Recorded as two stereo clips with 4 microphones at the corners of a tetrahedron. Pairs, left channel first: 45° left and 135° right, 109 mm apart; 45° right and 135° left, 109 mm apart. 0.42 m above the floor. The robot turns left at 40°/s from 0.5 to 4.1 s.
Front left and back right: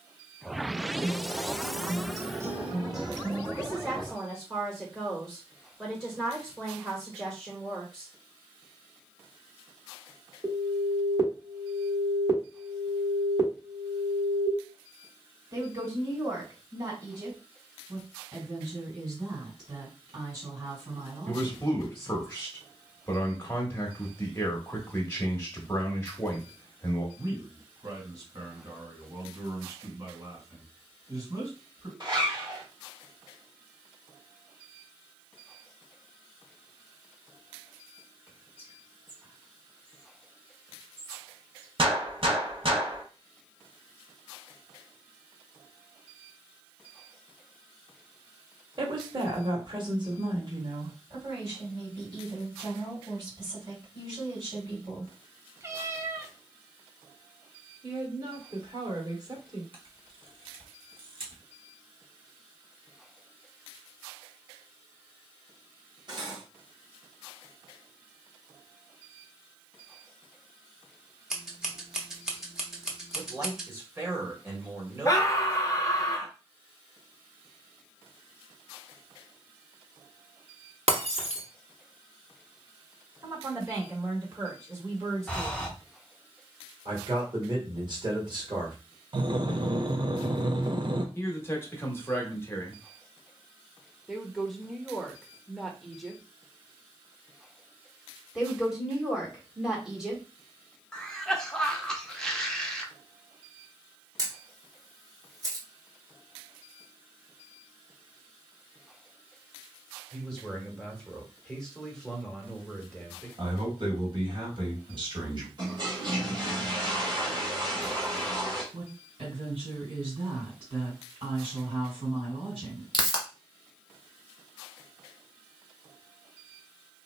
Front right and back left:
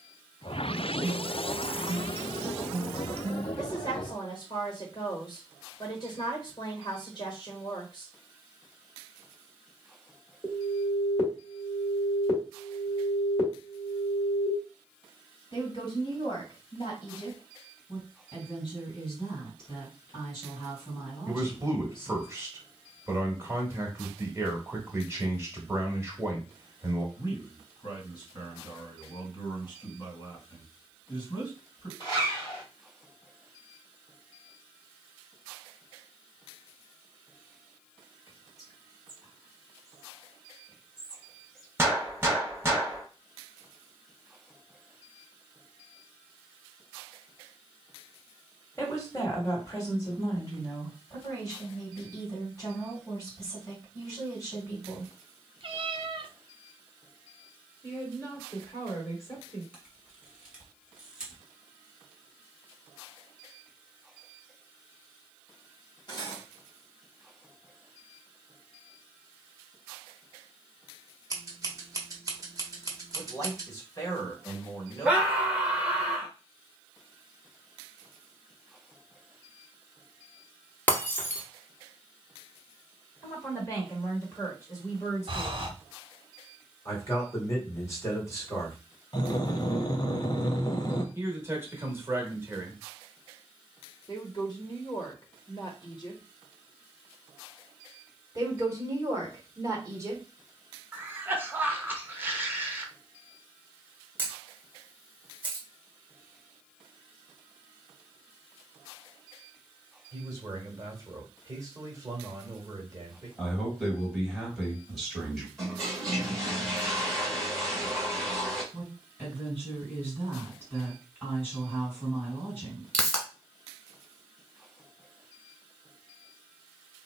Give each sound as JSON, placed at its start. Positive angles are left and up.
{"t": 1.0, "sound": "a guitar", "azimuth_deg": -140, "distance_m": 0.7}
{"t": 3.6, "sound": "a woman speaking", "azimuth_deg": -25, "distance_m": 1.0}
{"t": 10.4, "sound": "an alarm", "azimuth_deg": -95, "distance_m": 1.5}
{"t": 15.5, "sound": "a woman speaking", "azimuth_deg": -80, "distance_m": 1.7}
{"t": 17.9, "sound": "a woman speaking", "azimuth_deg": -85, "distance_m": 2.0}
{"t": 21.3, "sound": "a man speaking", "azimuth_deg": 95, "distance_m": 1.1}
{"t": 27.1, "sound": "a man speaking", "azimuth_deg": -85, "distance_m": 2.0}
{"t": 32.0, "sound": "a zipper", "azimuth_deg": -90, "distance_m": 1.6}
{"t": 38.3, "sound": "whispering", "azimuth_deg": -75, "distance_m": 1.6}
{"t": 41.8, "sound": "a gunshot", "azimuth_deg": -160, "distance_m": 1.2}
{"t": 48.8, "sound": "a woman speaking", "azimuth_deg": -95, "distance_m": 1.6}
{"t": 51.1, "sound": "a woman speaking", "azimuth_deg": -90, "distance_m": 2.0}
{"t": 55.6, "sound": "a cat meowing", "azimuth_deg": 165, "distance_m": 0.6}
{"t": 57.8, "sound": "a woman speaking", "azimuth_deg": -95, "distance_m": 1.5}
{"t": 59.7, "sound": "a camera shutter", "azimuth_deg": -145, "distance_m": 1.7}
{"t": 66.1, "sound": "cutlery clinking", "azimuth_deg": -90, "distance_m": 1.3}
{"t": 71.3, "sound": "scissors", "azimuth_deg": 145, "distance_m": 0.9}
{"t": 73.2, "sound": "a man speaking", "azimuth_deg": -75, "distance_m": 1.5}
{"t": 75.0, "sound": "a scream", "azimuth_deg": 65, "distance_m": 1.1}
{"t": 80.9, "sound": "breaking glass", "azimuth_deg": -120, "distance_m": 1.5}
{"t": 83.2, "sound": "a woman speaking", "azimuth_deg": -85, "distance_m": 1.6}
{"t": 85.3, "sound": "breathing", "azimuth_deg": 120, "distance_m": 0.8}
{"t": 86.8, "sound": "a man speaking", "azimuth_deg": -100, "distance_m": 1.8}
{"t": 89.1, "sound": "breathing", "azimuth_deg": -90, "distance_m": 0.5}
{"t": 91.2, "sound": "a man speaking", "azimuth_deg": 90, "distance_m": 1.0}
{"t": 94.1, "sound": "a woman speaking", "azimuth_deg": -45, "distance_m": 0.9}
{"t": 98.3, "sound": "a woman speaking", "azimuth_deg": 145, "distance_m": 1.4}
{"t": 100.9, "sound": "a cough", "azimuth_deg": 115, "distance_m": 0.8}
{"t": 104.2, "sound": "a camera shutter", "azimuth_deg": -160, "distance_m": 1.2}
{"t": 110.1, "sound": "a man speaking", "azimuth_deg": 120, "distance_m": 1.2}
{"t": 113.4, "sound": "a man speaking", "azimuth_deg": -135, "distance_m": 1.7}
{"t": 115.6, "sound": "a toilet flushing", "azimuth_deg": -130, "distance_m": 1.6}
{"t": 118.7, "sound": "a woman speaking", "azimuth_deg": -115, "distance_m": 2.0}
{"t": 122.9, "sound": "a pop", "azimuth_deg": 25, "distance_m": 1.5}